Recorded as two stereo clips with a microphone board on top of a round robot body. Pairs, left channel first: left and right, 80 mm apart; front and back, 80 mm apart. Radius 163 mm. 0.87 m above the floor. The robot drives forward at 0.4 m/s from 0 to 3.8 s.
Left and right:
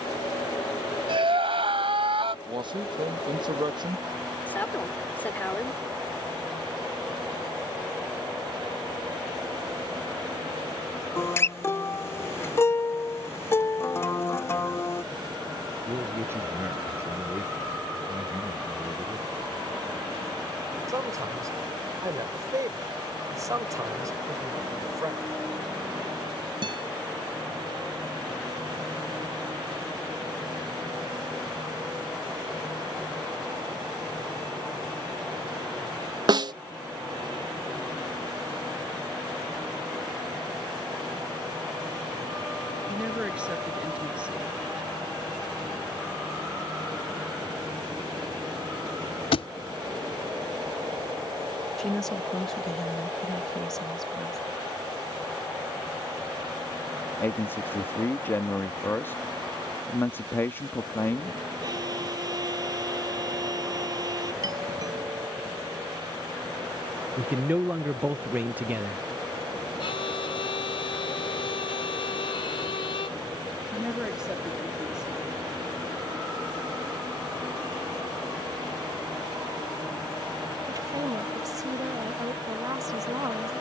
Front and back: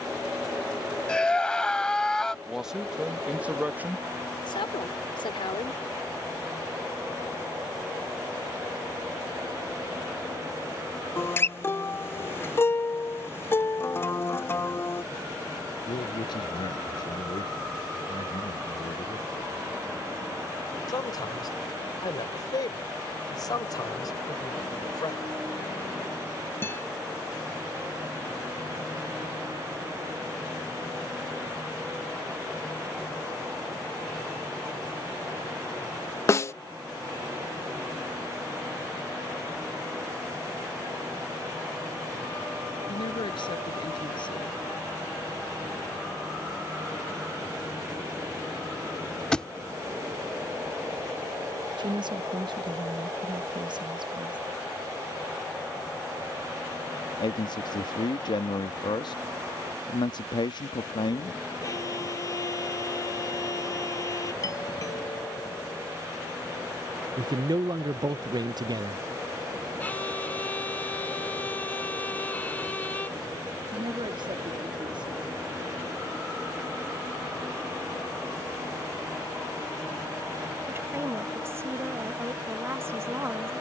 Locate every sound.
1.1 s a scream: 80° right
2.5 s a man speaking: 95° right; by 4.0 s 110° right
4.5 s a woman speaking: 20° left
11.2 s a guitar: 45° left
15.9 s a man speaking: 30° right
20.9 s a man speaking: 40° right
26.6 s a guitar: 60° right
36.3 s a snare drum: 55° right
42.9 s a woman speaking: 10° right
49.3 s a thud: 80° left
51.8 s a woman speaking: 175° left
57.2 s a man speaking: 25° left
61.6 s a violin: 50° right
64.4 s a doorbell: 45° right
67.2 s a man speaking: 155° right
69.8 s a violin: 70° left
73.7 s a woman speaking: 170° right
80.7 s a woman speaking: 125° right